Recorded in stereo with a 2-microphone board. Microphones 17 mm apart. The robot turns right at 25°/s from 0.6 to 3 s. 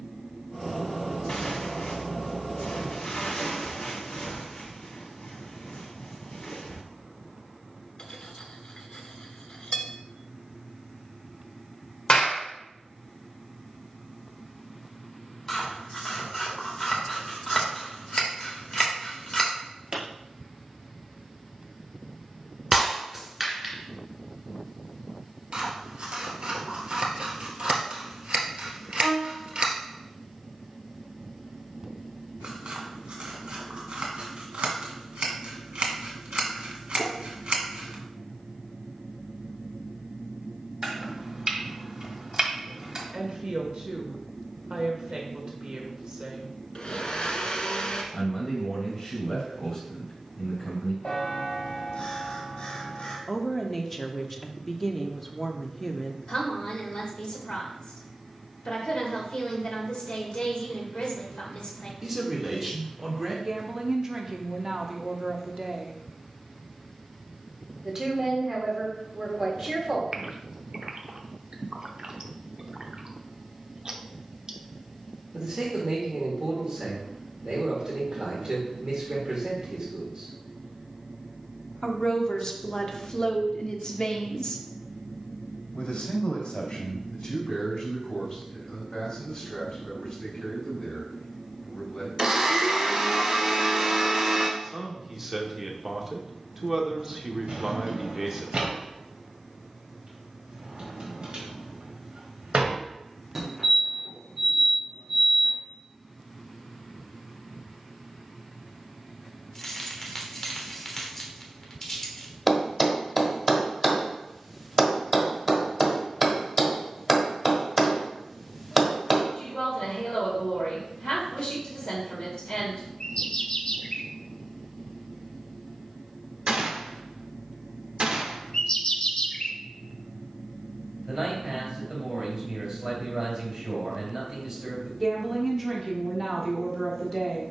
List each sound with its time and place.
1.3 s tearing paper: 55° left, 1.9 m; by 6.8 s 100° left, 1.9 m
8.0 s cutlery clinking: 50° left (ahead or behind), 0.8 m
12.1 s a clap: 50° left (ahead or behind), 1.5 m
15.5 s scissors: 10° left (ahead or behind), 2 m
19.9 s a pop: 35° right (ahead or behind), 1.6 m
22.7 s breaking glass: 15° right (ahead or behind), 1.8 m
25.5 s scissors: 60° right (ahead or behind), 1.8 m
29.0 s a violin: 50° right (ahead or behind), 2.5 m
32.4 s scissors: 70° right (ahead or behind), 1.7 m
37.0 s tapping: 80° right, 1.9 m
40.8 s chopping: 30° right (ahead or behind), 1.6 m
43.1 s a woman speaking: 45° right (ahead or behind), 1.5 m
46.8 s a blender: 75° left (ahead or behind), 1.1 m
48.1 s a man speaking: 10° left (ahead or behind), 2.5 m
51.0 s a bell: 70° left (ahead or behind), 2.5 m
53.3 s a woman speaking: 10° left (ahead or behind), 0.7 m
56.3 s a woman speaking: 55° left (ahead or behind), 2 m
62.0 s a man speaking: 20° right (ahead or behind), 1.6 m
63.5 s a woman speaking: 30° right (ahead or behind), 0.8 m
67.8 s a woman speaking: 30° right (ahead or behind), 1.7 m
70.1 s a gasp: 40° right (ahead or behind), 0.8 m
75.3 s a man speaking: 35° right (ahead or behind), 1.8 m
81.8 s a woman speaking: 40° left (ahead or behind), 0.9 m
85.7 s a man speaking: 70° left (ahead or behind), 2 m
87.1 s a man speaking: 25° left (ahead or behind), 3 m
92.2 s a blender: 30° right (ahead or behind), 1.8 m
94.6 s a man speaking: 15° right (ahead or behind), 1.1 m
97.5 s a drawer: 65° right (ahead or behind), 1.6 m
103.3 s a fire alarm: 15° right (ahead or behind), 2 m
109.5 s keys jangling: 20° left (ahead or behind), 1.2 m
112.5 s a thud: centre (ahead or behind), 1.3 m
119.3 s a woman speaking: 50° left (ahead or behind), 2.5 m
123.0 s a bird: 55° left (ahead or behind), 0.6 m
126.5 s a gunshot: 60° right (ahead or behind), 0.9 m
128.5 s a bird: 50° left (ahead or behind), 0.6 m
131.1 s a man speaking: 30° right (ahead or behind), 2.5 m
135.0 s a woman speaking: 5° right (ahead or behind), 1.4 m